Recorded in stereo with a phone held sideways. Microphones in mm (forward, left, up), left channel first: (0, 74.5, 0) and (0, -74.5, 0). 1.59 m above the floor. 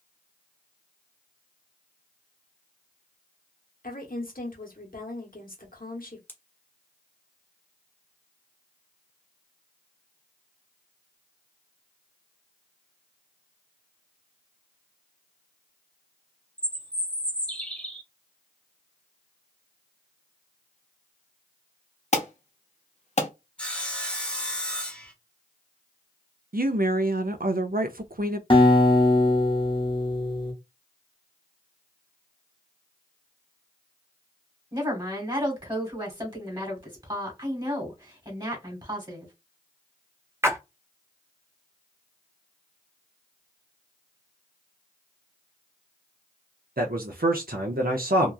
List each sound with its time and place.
3.8 s a woman speaking: 70° left (ahead or behind), 1.1 m
6.3 s a pop: 10° left (ahead or behind), 0.7 m
16.6 s a bird: 5° left (ahead or behind), 0.7 m
22.1 s an alarm: 50° left (ahead or behind), 0.6 m
23.6 s sawing: 5° left (ahead or behind), 0.8 m
26.5 s a woman speaking: 75° right (ahead or behind), 0.5 m
28.5 s a guitar: 35° left (ahead or behind), 0.9 m
34.7 s a woman speaking: 30° right (ahead or behind), 1.4 m
40.4 s a splash: 15° right (ahead or behind), 0.6 m
46.8 s a man speaking: 75° right (ahead or behind), 0.5 m